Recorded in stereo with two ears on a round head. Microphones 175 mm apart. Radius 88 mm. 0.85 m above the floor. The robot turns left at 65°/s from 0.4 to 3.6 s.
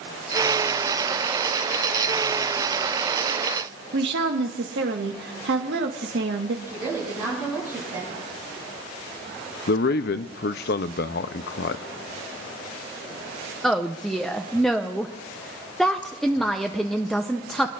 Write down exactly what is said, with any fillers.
We shall necessarily have little to say on this. He really did not know what she said. The raven perched on a bough and cried, "Oh dear, no. That, in my opinion, doesn't touch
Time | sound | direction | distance
3.9 | a woman speaking | 65° right (ahead or behind) | 1.4 m
6.7 | a woman speaking | 10° right (ahead or behind) | 6 m
9.7 | a man speaking | 55° left (ahead or behind) | 0.5 m
13.6 | a woman speaking | centre (ahead or behind) | 0.6 m